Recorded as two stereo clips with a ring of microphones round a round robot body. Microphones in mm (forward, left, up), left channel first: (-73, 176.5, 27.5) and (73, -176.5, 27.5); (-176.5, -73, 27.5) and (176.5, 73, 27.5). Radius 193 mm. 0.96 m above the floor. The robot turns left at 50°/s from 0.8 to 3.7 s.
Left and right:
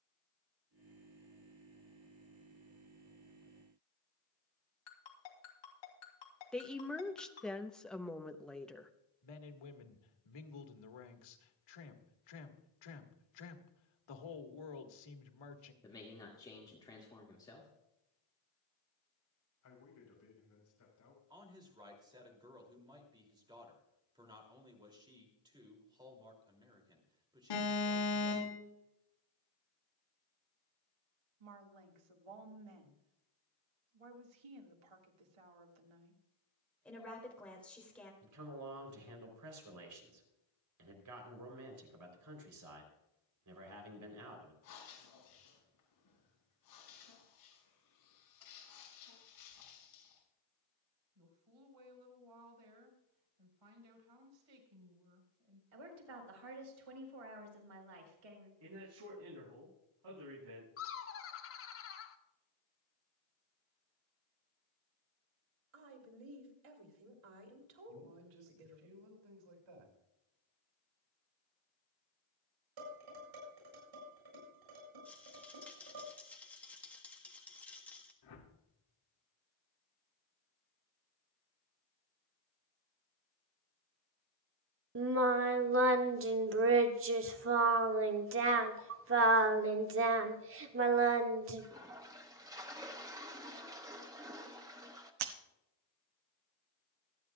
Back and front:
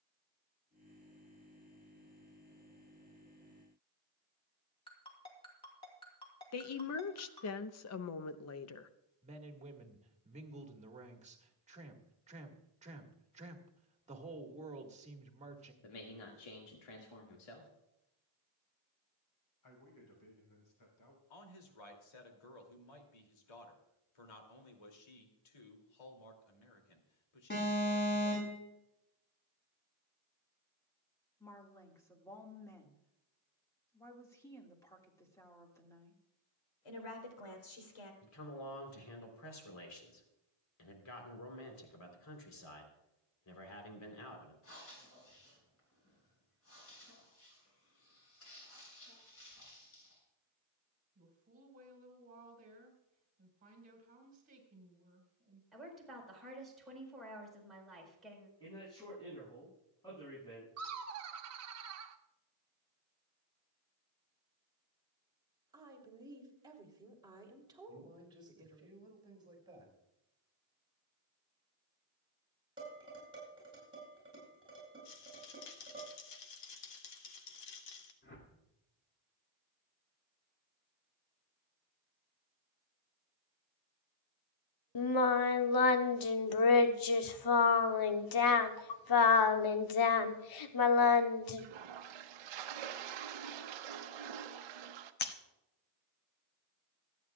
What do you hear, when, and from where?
4.9 s a ringtone: 125° left, 3 m
6.5 s a woman speaking: 160° right, 0.7 m
9.2 s a man speaking: 95° left, 1.9 m
15.8 s a man speaking: 170° right, 2 m
19.6 s a man speaking: 165° left, 5.5 m
21.3 s a man speaking: 145° right, 3 m
27.5 s an alarm: 140° left, 8 m
31.4 s a woman speaking: 75° right, 2 m
36.9 s a woman speaking: 160° right, 3.5 m
38.2 s a man speaking: 110° right, 4 m
44.6 s breathing: 150° left, 6.5 m
51.1 s a woman speaking: 45° right, 4.5 m
55.7 s a woman speaking: 70° right, 5 m
58.6 s a man speaking: 80° right, 8 m
60.8 s laughter: 65° left, 1.3 m
65.7 s a woman speaking: 55° right, 3.5 m
67.9 s a man speaking: 55° right, 6.5 m
72.8 s dishes clattering: 55° right, 7.5 m
75.0 s a rattle: 160° right, 1.5 m
78.2 s a whoosh: 140° left, 2.5 m
85.0 s singing: 125° right, 1.0 m
91.6 s a toilet flushing: 15° left, 0.9 m
95.2 s breaking glass: 105° right, 1.0 m